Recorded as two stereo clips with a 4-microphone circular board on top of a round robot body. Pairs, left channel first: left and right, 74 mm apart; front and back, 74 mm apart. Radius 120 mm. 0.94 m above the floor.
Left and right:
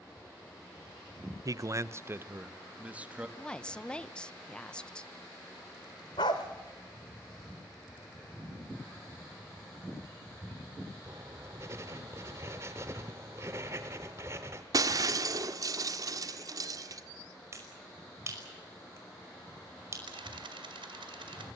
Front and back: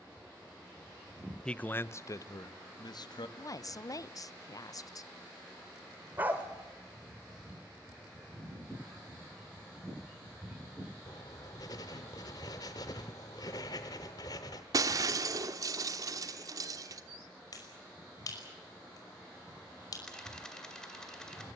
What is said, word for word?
He glanced at her. Mistrust. Why so late? He asked.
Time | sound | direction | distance
1.4 | a man speaking | 75° right | 0.8 m
3.4 | a woman speaking | 15° left | 1.0 m
6.2 | a dog barking | 115° left | 0.8 m
11.1 | writing | 35° right | 0.7 m
14.7 | breaking glass | 135° right | 1.2 m
17.5 | a finger snap | 40° right | 5.5 m
20.1 | a camera shutter | 80° right | 1.9 m